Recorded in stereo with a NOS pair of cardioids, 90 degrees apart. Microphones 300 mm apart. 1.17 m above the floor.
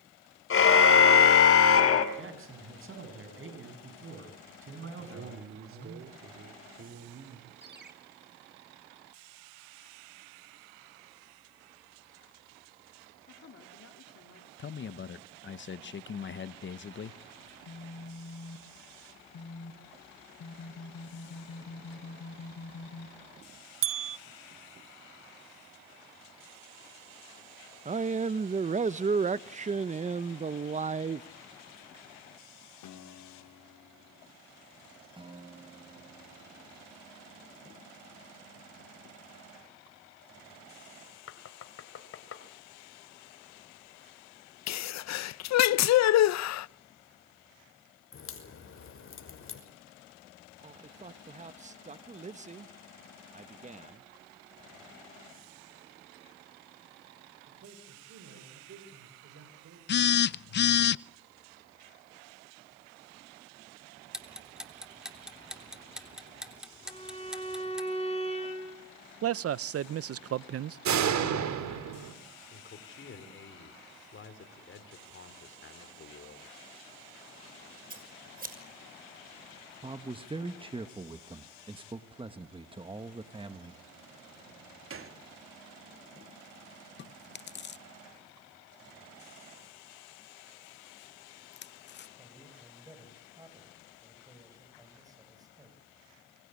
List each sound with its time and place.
0.5 s a car horn: 45° left, 3.5 m; by 2.0 s 50° left, 4.5 m
2.1 s a man speaking: 45° right, 9 m
5.0 s a man speaking: 45° right, 3.5 m
7.6 s a ringtone: 35° right, 4.5 m
13.3 s a woman speaking: 55° left, 3.5 m
14.6 s a man speaking: 40° left, 1.2 m
17.5 s a phone buzzing: 55° left, 2.5 m
23.8 s a bell: 50° right, 0.5 m
27.9 s a man speaking: 25° right, 0.6 m
32.8 s a guitar: 70° left, 3 m
35.2 s a guitar: 15° right, 6 m
41.3 s knocking: 50° left, 3.5 m
44.7 s a sneeze: 60° left, 0.7 m
48.1 s a crack: 45° left, 6 m
50.6 s a man speaking: 25° right, 1.2 m
57.5 s a man speaking: 50° right, 6 m
59.9 s a phone buzzing: 35° left, 0.6 m
64.1 s ticking: straight ahead, 3.5 m
66.8 s a violin: 20° left, 6.5 m
69.2 s a man speaking: 50° right, 0.7 m
70.8 s a door slam: 65° right, 3 m
72.5 s a man speaking: 40° left, 4.5 m
77.9 s scissors: 30° right, 6.5 m
79.8 s a man speaking: 15° right, 1.5 m
84.9 s a gunshot: 45° right, 2.5 m
87.0 s chewing: 35° left, 0.7 m
92.2 s a man speaking: 10° right, 7 m